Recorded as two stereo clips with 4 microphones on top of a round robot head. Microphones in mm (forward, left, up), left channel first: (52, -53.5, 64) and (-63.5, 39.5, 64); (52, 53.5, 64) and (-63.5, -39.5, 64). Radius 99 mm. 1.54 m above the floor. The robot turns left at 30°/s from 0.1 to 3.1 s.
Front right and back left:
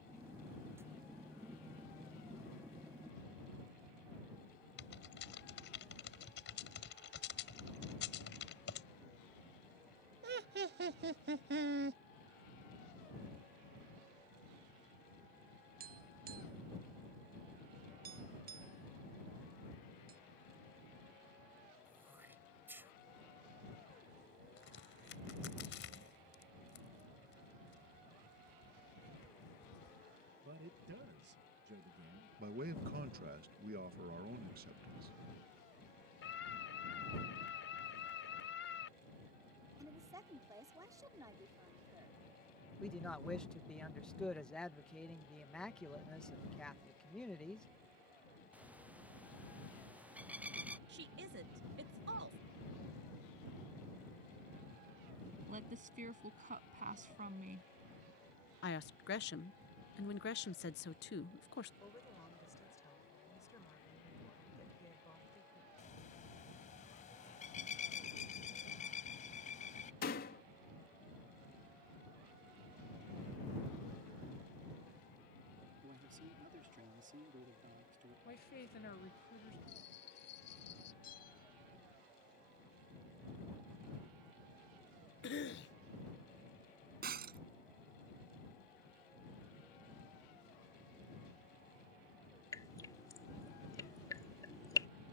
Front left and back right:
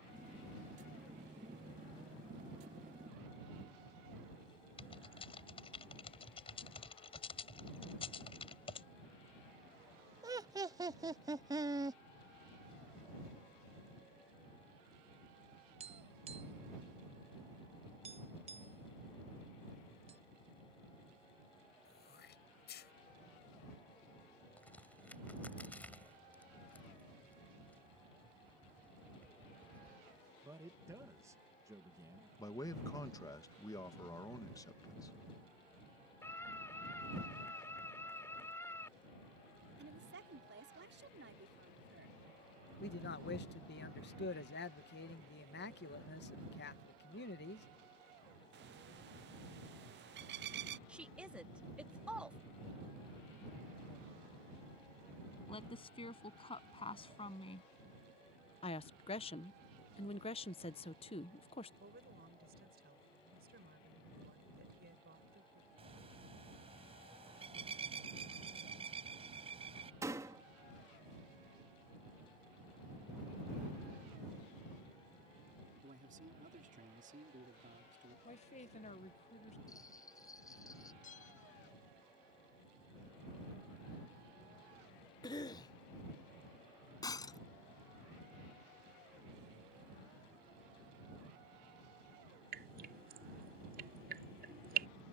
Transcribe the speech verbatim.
But it does, Joe began. By way of contrast, we offer our own acceptance. And in the second place, why shouldn't I be fond of her? We do not wish to be understood as advocating the immaculateness of Catholic communities. She isn't. It's false. Let this fearful cup pass from me. I asked Gresham, and when Gresham said so too, of course. Over the long-distance telephone, Mister Marvin reported that he had bought I have seen others train the same breed of dogs to... My faith in our recruiters...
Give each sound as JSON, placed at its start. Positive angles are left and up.
{"t": 4.8, "sound": "typing on a keyboard", "azimuth_deg": -20}
{"t": 10.2, "sound": "laughter", "azimuth_deg": 150}
{"t": 15.8, "sound": "tapping", "azimuth_deg": 165}
{"t": 21.9, "sound": "throat clearing", "azimuth_deg": 60}
{"t": 24.6, "sound": "a crack", "azimuth_deg": -40}
{"t": 30.4, "sound": "a man speaking", "azimuth_deg": 145}
{"t": 32.4, "sound": "a man speaking", "azimuth_deg": 110}
{"t": 36.2, "sound": "a scream", "azimuth_deg": -35}
{"t": 39.8, "sound": "a woman speaking", "azimuth_deg": -150}
{"t": 42.8, "sound": "a man speaking", "azimuth_deg": 45}
{"t": 48.5, "sound": "a bird", "azimuth_deg": -140}
{"t": 50.9, "sound": "a woman speaking", "azimuth_deg": 135}
{"t": 55.5, "sound": "a woman speaking", "azimuth_deg": 95}
{"t": 58.6, "sound": "a woman speaking", "azimuth_deg": -20}
{"t": 61.8, "sound": "a woman speaking", "azimuth_deg": -110}
{"t": 65.8, "sound": "a bird", "azimuth_deg": -85}
{"t": 70.0, "sound": "a door slam", "azimuth_deg": -70}
{"t": 75.8, "sound": "a man speaking", "azimuth_deg": 180}
{"t": 78.2, "sound": "a woman speaking", "azimuth_deg": -10}
{"t": 79.7, "sound": "a bell", "azimuth_deg": -30}
{"t": 81.0, "sound": "a bell", "azimuth_deg": -5}
{"t": 85.2, "sound": "a cough", "azimuth_deg": -30}
{"t": 87.0, "sound": "breaking glass", "azimuth_deg": 105}
{"t": 92.5, "sound": "dripping", "azimuth_deg": -105}